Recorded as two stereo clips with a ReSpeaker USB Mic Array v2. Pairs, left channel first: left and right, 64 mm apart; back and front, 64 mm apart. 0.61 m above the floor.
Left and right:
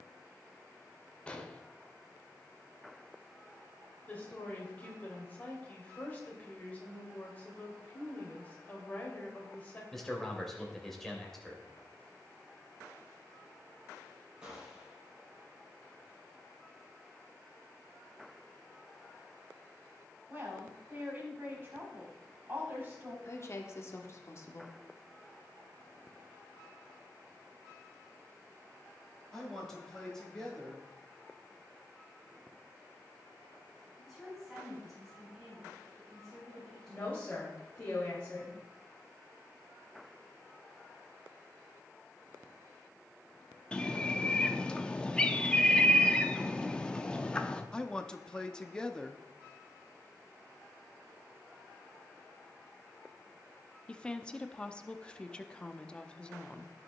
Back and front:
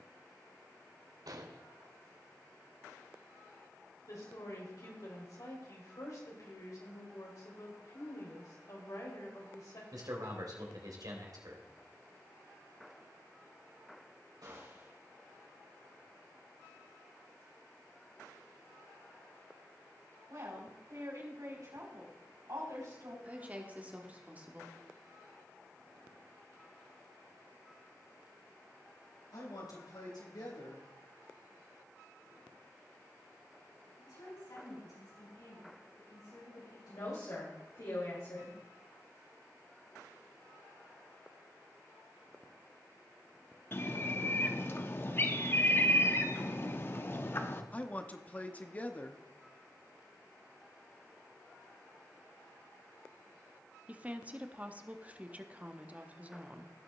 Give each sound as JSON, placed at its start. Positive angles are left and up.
{"t": 1.3, "sound": "an explosion", "azimuth_deg": 15, "distance_m": 1.1}
{"t": 4.1, "sound": "a woman speaking", "azimuth_deg": 155, "distance_m": 3.0}
{"t": 9.9, "sound": "a man speaking", "azimuth_deg": 5, "distance_m": 2.5}
{"t": 14.4, "sound": "a gunshot", "azimuth_deg": -15, "distance_m": 4.5}
{"t": 20.3, "sound": "a woman speaking", "azimuth_deg": -30, "distance_m": 5.0}
{"t": 23.2, "sound": "a woman speaking", "azimuth_deg": 60, "distance_m": 1.6}
{"t": 29.3, "sound": "a man speaking", "azimuth_deg": 170, "distance_m": 3.5}
{"t": 34.0, "sound": "a woman speaking", "azimuth_deg": -175, "distance_m": 5.5}
{"t": 36.9, "sound": "a woman speaking", "azimuth_deg": 160, "distance_m": 3.0}
{"t": 43.7, "sound": "a bird", "azimuth_deg": 155, "distance_m": 0.7}
{"t": 47.7, "sound": "a man speaking", "azimuth_deg": 150, "distance_m": 0.7}
{"t": 53.9, "sound": "a woman speaking", "azimuth_deg": 30, "distance_m": 0.6}